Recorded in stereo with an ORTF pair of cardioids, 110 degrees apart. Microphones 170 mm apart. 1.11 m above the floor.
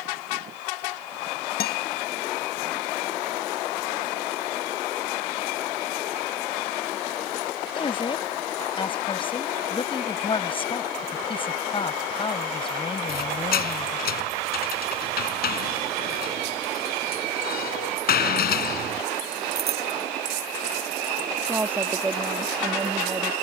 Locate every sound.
1.6 s a guitar: 65° left
7.8 s a woman speaking: 30° left
13.1 s a squeak: 60° left
19.6 s a bicycle bell: 35° right
21.5 s a woman speaking: 15° right